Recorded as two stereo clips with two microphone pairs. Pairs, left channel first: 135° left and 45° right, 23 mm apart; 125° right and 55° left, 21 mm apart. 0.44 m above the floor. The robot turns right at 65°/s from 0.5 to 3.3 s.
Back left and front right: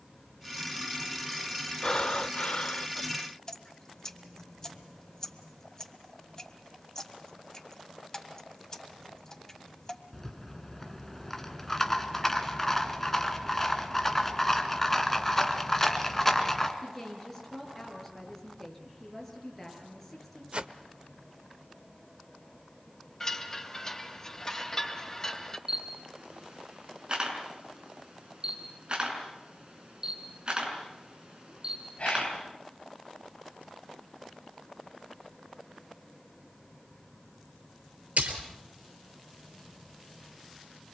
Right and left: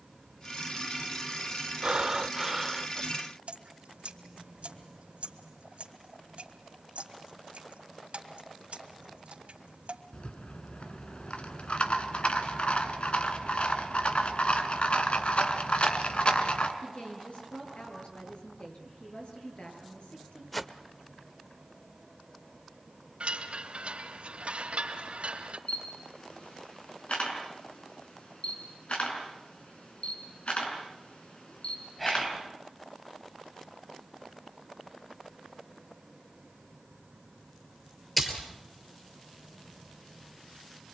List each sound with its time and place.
1.8 s breathing: 85° left, 0.5 m; by 3.0 s 160° left, 0.5 m
3.5 s dripping: 65° left, 2.5 m
10.1 s a rattle: 150° right, 1.9 m
16.8 s a woman speaking: 150° right, 7.5 m
20.5 s a whoosh: 35° right, 1.0 m
23.2 s a chime: 65° left, 3 m
25.7 s a camera shutter: 100° right, 6 m
32.0 s whispering: 155° left, 3.5 m
38.2 s a splash: 35° right, 4 m